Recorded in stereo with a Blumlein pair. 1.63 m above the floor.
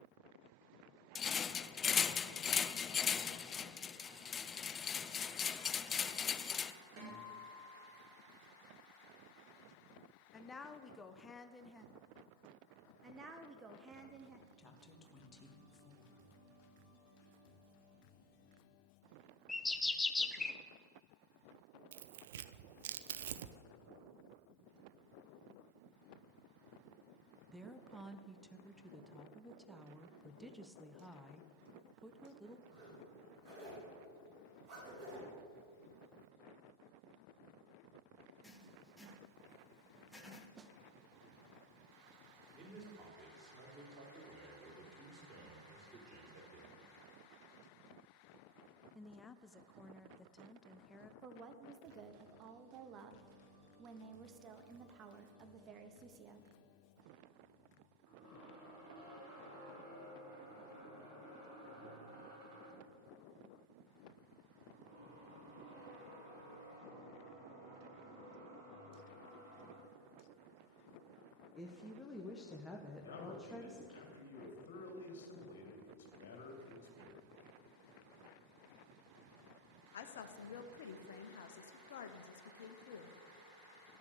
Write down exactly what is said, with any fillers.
And now we go hand in hand. And now we go hand in hand. Chapter twenty-four. Thereupon he took her to the top of a tower, prodigiously high, put her little... In his pocket, Sparkle tucked away with the two stones the gem had been. In the opposite corner of the tent, an Arab... For what was the good of all their love when they were still in the power of the fairy Susia? If you really wish to have it, I'll try to... After you have thoroughly assimilated its matter and spirit. I saw some real pretty frame houses with gardens as we came through.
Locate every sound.
1.1 s a rattle: 25° left, 0.6 m
7.0 s a guitar: 40° right, 5.5 m
10.3 s a woman speaking: 15° left, 0.8 m
13.0 s a woman speaking: 15° right, 0.7 m
14.5 s a woman speaking: 20° left, 1.9 m
19.5 s a bird: 10° left, 0.7 m
21.9 s tearing paper: 60° right, 0.5 m
27.5 s a woman speaking: straight ahead, 0.9 m
32.7 s a zipper: 40° right, 5 m
38.4 s writing: 5° left, 1.4 m
40.6 s a snare drum: 20° right, 0.7 m
42.5 s a man speaking: 25° right, 4.5 m
49.0 s a woman speaking: 15° left, 0.6 m
51.2 s a woman speaking: 30° right, 1.2 m
58.1 s a squeak: 45° right, 4 m
64.7 s a squeak: 55° right, 5.5 m
71.6 s a woman speaking: 10° left, 1.1 m
73.0 s a man speaking: 55° left, 2.5 m
79.9 s a woman speaking: 60° left, 1.0 m